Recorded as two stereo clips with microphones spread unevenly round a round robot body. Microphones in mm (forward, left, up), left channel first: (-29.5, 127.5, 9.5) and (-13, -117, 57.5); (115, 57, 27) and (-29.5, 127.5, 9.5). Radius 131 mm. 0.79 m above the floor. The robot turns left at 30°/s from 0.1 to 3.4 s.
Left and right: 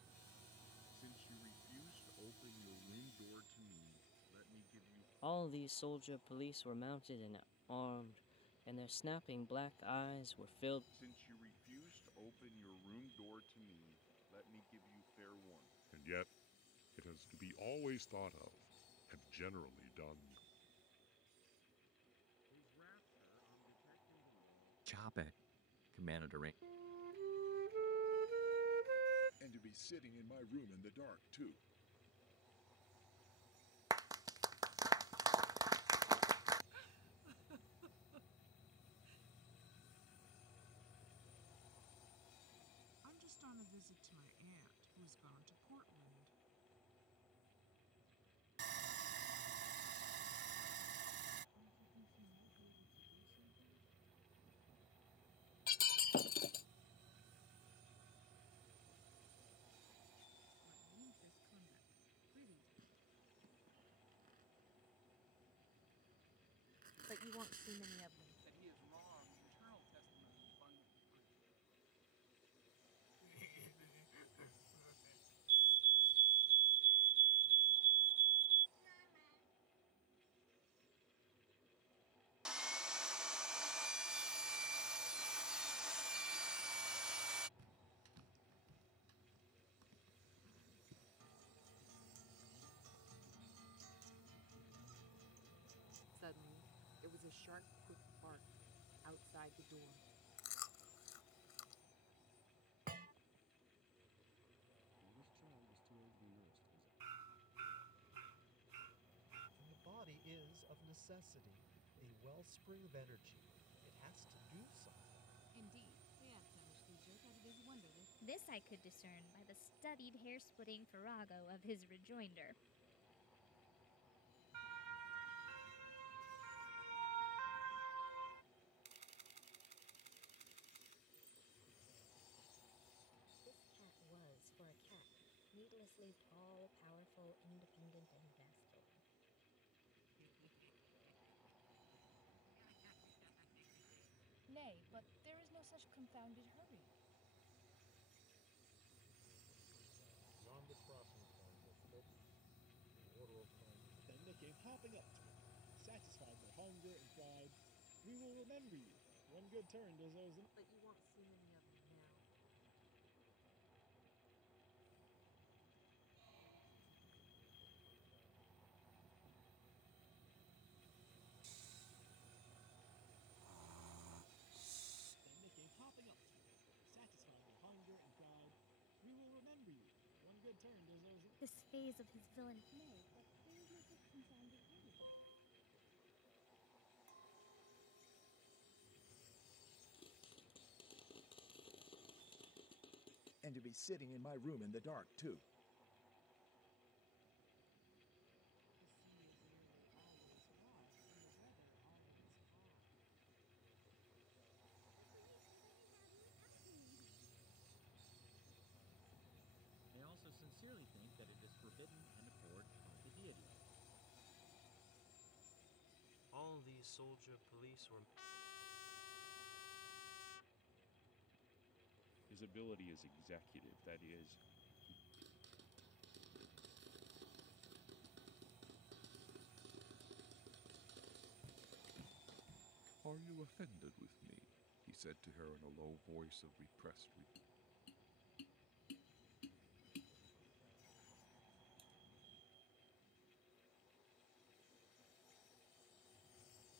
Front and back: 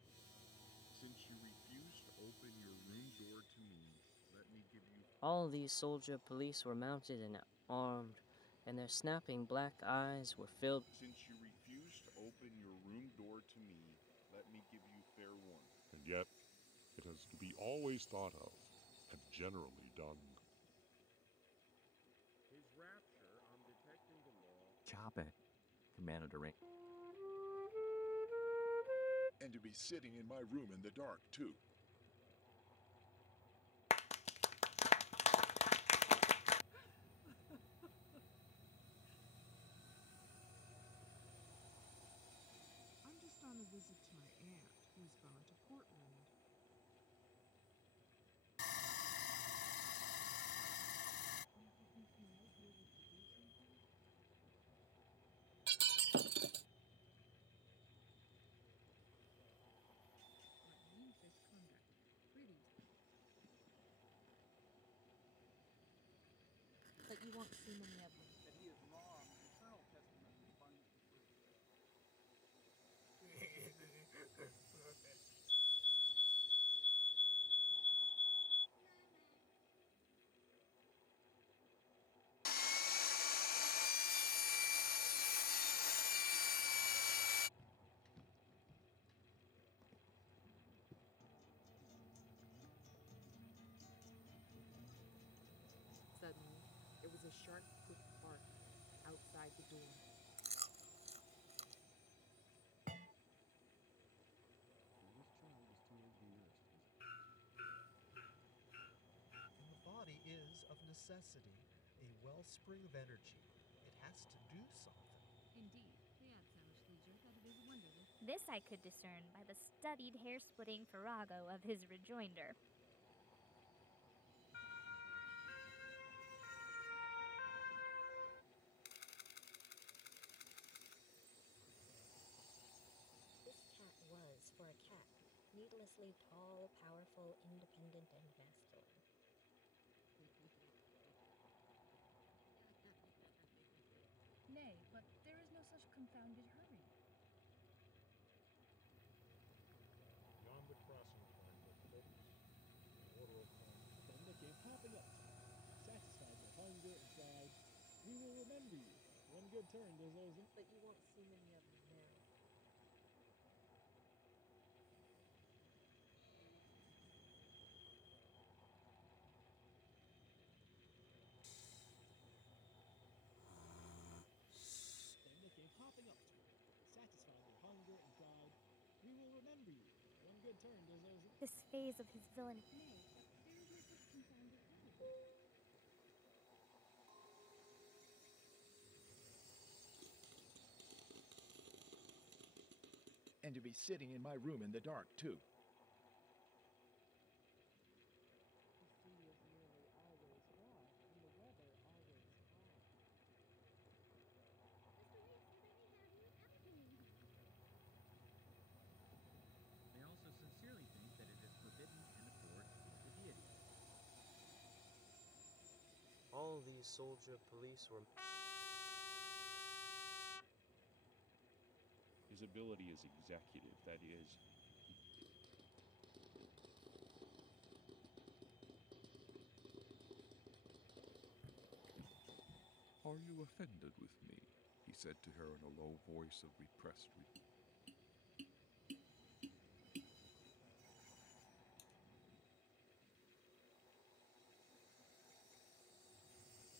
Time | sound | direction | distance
0.9 | a man speaking | 35° left | ?
5.2 | a man speaking | 40° left | ?
10.9 | a man speaking | 15° left | ?
15.9 | a man speaking | 115° left | ?
22.5 | a man speaking | 60° left | ?
24.9 | a man speaking | 100° right | ?
26.6 | a flute | 135° right | ?
29.4 | a man speaking | 65° left | ?
33.9 | a clap | 5° right | ?
36.7 | a giggle | 110° right | ?
43.0 | a woman speaking | 115° right | ?
48.6 | sawing | 40° right | ?
51.5 | a woman speaking | 115° right | ?
55.7 | breaking glass | 150° left | ?
60.6 | a woman speaking | 45° right | ?
62.8 | tearing paper | 145° right | ?
67.1 | a woman speaking | straight behind | ?
68.5 | a woman speaking | 110° right | ?
73.2 | laughter | 80° left | ?
75.5 | a fire alarm | 110° right | ?
78.8 | a child speaking | 95° right | ?
82.5 | sawing | 5° left | ?
87.6 | footsteps | 110° right | ?
91.2 | a guitar | 90° right | ?
96.2 | a woman speaking | 45° right | ?
100.4 | chewing | 105° left | ?
102.9 | a thud | 145° right | ?
105.0 | a man speaking | 155° right | ?
107.0 | hammering | 80° right | ?
109.6 | a man speaking | 25° right | ?
115.5 | a woman speaking | 155° right | ?
118.2 | a woman speaking | 85° left | ?
124.5 | a siren | 60° right | ?
128.8 | a camera shutter | 25° right | ?
131.1 | a bicycle bell | 160° right | ?
133.4 | a woman speaking | 25° left | ?
140.2 | laughter | 100° right | ?
144.5 | a woman speaking | 155° right | ?
150.4 | a man speaking | 15° right | ?
154.1 | a man speaking | 145° right | ?
160.6 | a woman speaking | 120° left | ?
166.2 | a squeak | 80° right | ?
171.4 | snoring | 55° right | ?
175.2 | a man speaking | 45° right | ?
181.4 | a woman speaking | 80° left | ?
182.7 | a woman speaking | 15° right | ?
185.0 | a piano | 80° right | ?
187.1 | a clink | 135° right | ?
189.9 | a pop | 165° left | ?
193.4 | a man speaking | 100° left | ?
198.8 | a woman speaking | 110° right | ?
205.0 | a woman speaking | 45° right | ?
209.9 | a man speaking | 155° right | ?
216.3 | a man speaking | 90° left | ?
218.2 | a trumpet | 50° left | ?
222.3 | a man speaking | 135° left | ?
225.1 | a pop | 135° right | ?
231.4 | footsteps | 150° right | ?
233.0 | a man speaking | 30° right | ?
237.3 | tapping | 115° left | ?
241.8 | typing on a keyboard | 15° right | ?